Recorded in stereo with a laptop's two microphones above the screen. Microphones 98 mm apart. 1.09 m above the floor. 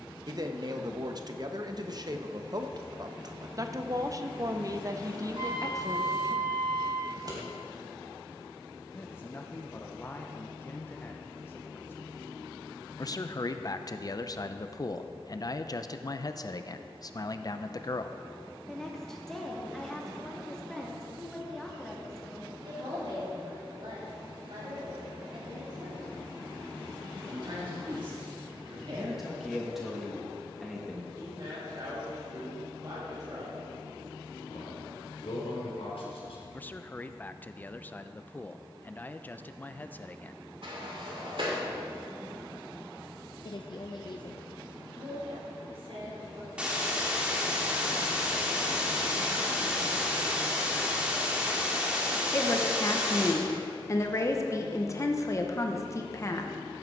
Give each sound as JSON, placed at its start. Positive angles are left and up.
{"t": 0.3, "sound": "a man speaking", "side_deg": -45, "distance_m": 0.7}
{"t": 3.6, "sound": "a woman speaking", "side_deg": -35, "distance_m": 0.6}
{"t": 5.3, "sound": "a trumpet", "side_deg": -65, "distance_m": 4.0}
{"t": 7.1, "sound": "scissors", "side_deg": -40, "distance_m": 4.5}
{"t": 8.9, "sound": "a man speaking", "side_deg": 25, "distance_m": 0.8}
{"t": 13.0, "sound": "a man speaking", "side_deg": 40, "distance_m": 0.6}
{"t": 18.7, "sound": "a woman speaking", "side_deg": 5, "distance_m": 2.5}
{"t": 22.6, "sound": "a woman speaking", "side_deg": -65, "distance_m": 3.5}
{"t": 27.3, "sound": "a man speaking", "side_deg": -50, "distance_m": 1.8}
{"t": 28.8, "sound": "a man speaking", "side_deg": 0, "distance_m": 1.1}
{"t": 31.1, "sound": "a man speaking", "side_deg": -40, "distance_m": 3.5}
{"t": 34.5, "sound": "a man speaking", "side_deg": 85, "distance_m": 4.0}
{"t": 36.5, "sound": "a man speaking", "side_deg": 20, "distance_m": 0.5}
{"t": 40.6, "sound": "a sliding door", "side_deg": -65, "distance_m": 2.0}
{"t": 43.5, "sound": "a woman speaking", "side_deg": 50, "distance_m": 0.6}
{"t": 44.9, "sound": "a woman speaking", "side_deg": -80, "distance_m": 4.0}
{"t": 46.6, "sound": "a hiss", "side_deg": -10, "distance_m": 2.5}
{"t": 52.3, "sound": "a woman speaking", "side_deg": 35, "distance_m": 0.9}